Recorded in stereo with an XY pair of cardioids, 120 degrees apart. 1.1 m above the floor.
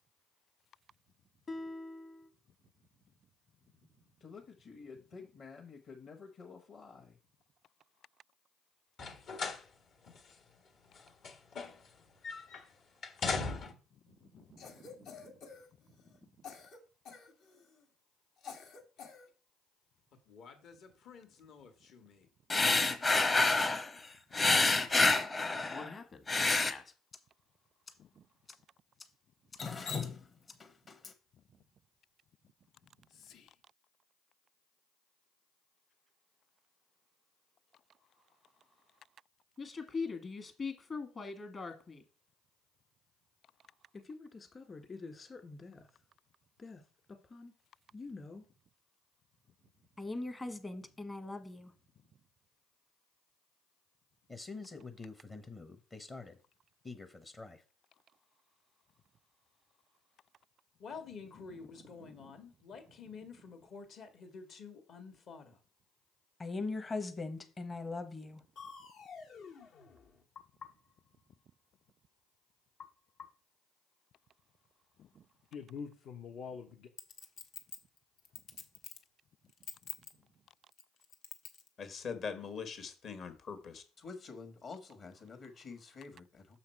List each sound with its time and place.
1.5 s a guitar: 30° left, 1.5 m
4.2 s a man speaking: 40° left, 1.4 m
9.0 s a dog barking: 55° left, 1.6 m
14.6 s a cough: 70° left, 2 m
20.1 s a man speaking: 55° left, 1.7 m
22.5 s breathing: 20° left, 0.9 m
25.7 s a man speaking: 30° left, 1.5 m
27.1 s ticking: 25° left, 1.4 m
29.6 s dripping: 35° left, 1.3 m
32.8 s whispering: 60° left, 0.9 m
39.6 s a woman speaking: 30° left, 1.6 m
43.9 s a woman speaking: 30° left, 1.8 m
50.0 s a woman speaking: 15° left, 1.0 m
54.3 s a man speaking: 20° left, 0.8 m
60.8 s a woman speaking: 50° left, 1.7 m
66.4 s a woman speaking: 20° left, 0.9 m
68.5 s crushing: 65° left, 1.5 m
70.3 s knocking: 60° left, 2 m
75.5 s a man speaking: 60° left, 1.1 m
77.0 s a clink: 60° left, 1.2 m
81.8 s a man speaking: 45° left, 1.4 m
84.0 s a man speaking: 40° left, 1.6 m